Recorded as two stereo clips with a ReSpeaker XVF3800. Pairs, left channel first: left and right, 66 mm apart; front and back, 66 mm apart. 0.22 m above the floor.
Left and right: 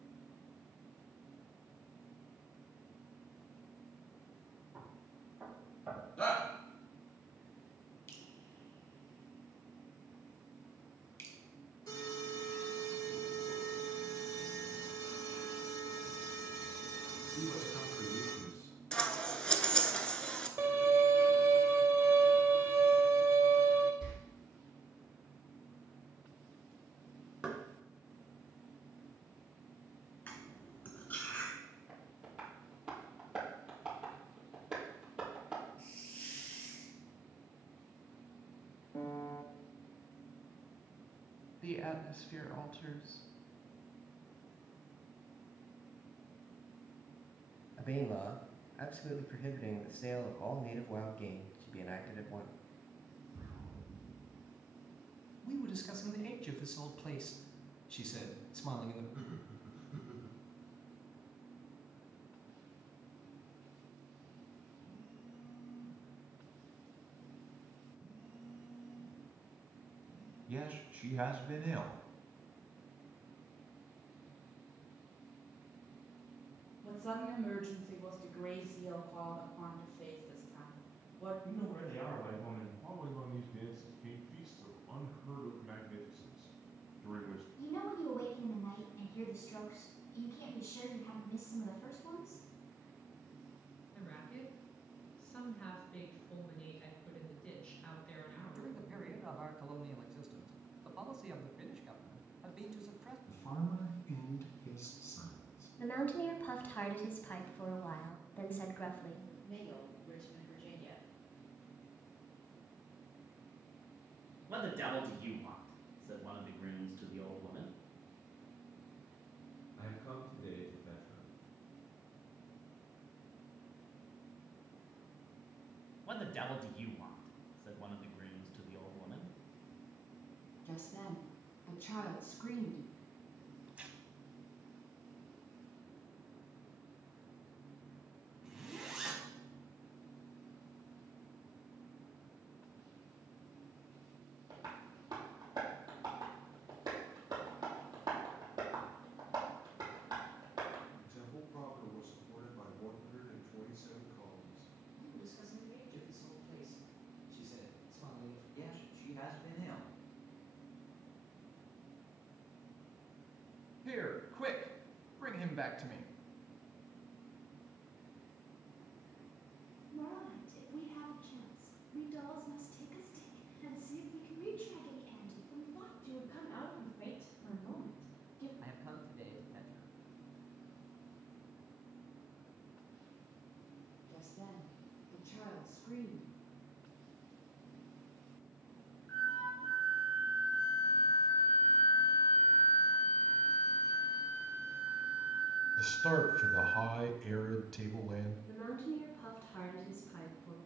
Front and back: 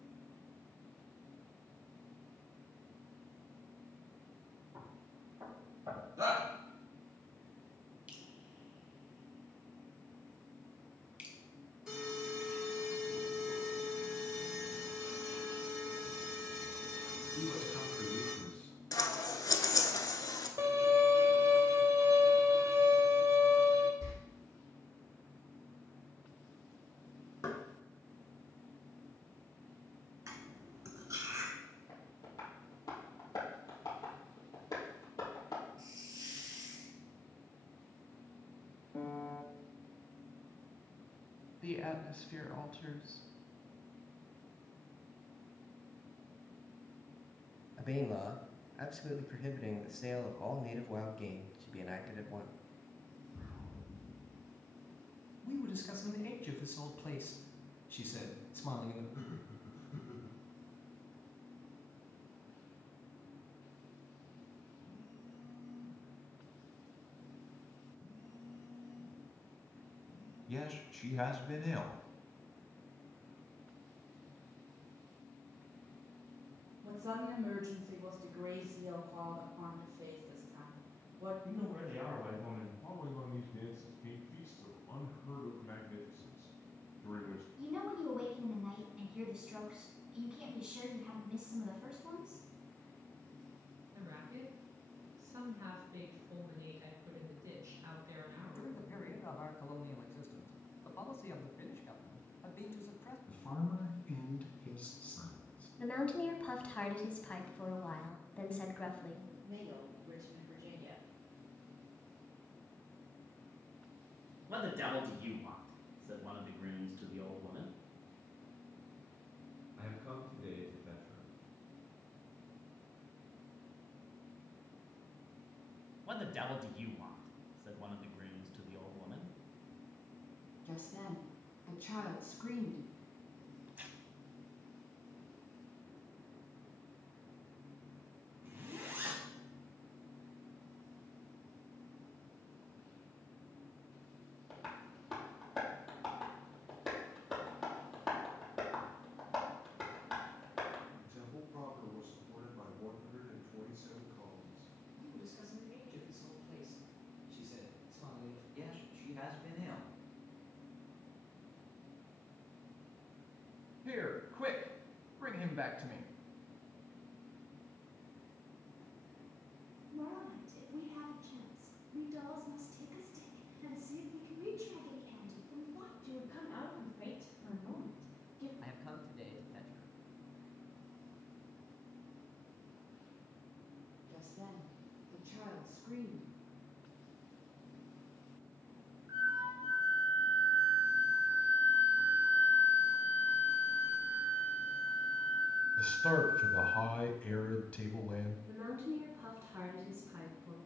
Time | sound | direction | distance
4.7 | knocking | 165° right | 3.5 m
6.2 | a shout | 160° left | 3.5 m
8.1 | dripping | 120° left | 1.4 m
11.9 | an alarm | 100° left | 4 m
17.4 | a man speaking | 60° left | 2 m
18.9 | scissors | 15° left | 0.7 m
20.6 | a violin | 140° right | 0.9 m
24.0 | a door slam | 170° right | 5 m
27.4 | knocking | 15° right | 1.9 m
30.3 | cutlery clinking | 150° left | 1.5 m
31.9 | tapping | 15° right | 3.5 m
35.8 | a hiss | 155° left | 1.8 m
38.9 | a piano | 45° left | 0.6 m
41.6 | a woman speaking | 45° left | 1.1 m
47.8 | a man speaking | 70° left | 1.0 m
53.3 | an explosion | 105° right | 4.5 m
55.4 | a man speaking | 25° left | 1.3 m
59.1 | laughter | 25° right | 2 m
64.8 | a phone buzzing | 15° right | 4 m
70.5 | a man speaking | 85° right | 1.0 m
76.8 | a woman speaking | 170° left | 4.5 m
81.4 | a man speaking | 115° left | 2 m
82.8 | a man speaking | 15° right | 1.3 m
87.6 | a woman speaking | 105° left | 2 m
93.9 | a woman speaking | 160° left | 3 m
98.5 | a man speaking | 15° right | 1.3 m
103.3 | a woman speaking | 60° left | 1.9 m
105.8 | a woman speaking | 50° left | 1.3 m
109.4 | a woman speaking | 160° left | 4.5 m
114.5 | a man speaking | 135° right | 3 m
119.8 | a man speaking | 115° left | 4.5 m
126.1 | a man speaking | 125° left | 0.9 m
130.7 | a woman speaking | 45° left | 2 m
133.7 | tearing paper | 140° right | 0.9 m
138.4 | a zipper | 165° right | 1.1 m
144.5 | tapping | 90° right | 3.5 m
150.9 | a man speaking | 140° left | 2.5 m
154.9 | a man speaking | 105° right | 4.5 m
158.5 | a man speaking | 105° left | 3.5 m
163.8 | a man speaking | 175° right | 1.2 m
169.9 | a woman speaking | 155° left | 4 m
176.0 | a woman speaking | 55° left | 2.5 m
178.6 | a man speaking | 95° right | 1.3 m
184.1 | a woman speaking | 135° left | 4 m
189.1 | a flute | 155° left | 2 m
195.8 | a man speaking | 10° left | 1.0 m
198.5 | a woman speaking | 135° left | 1.8 m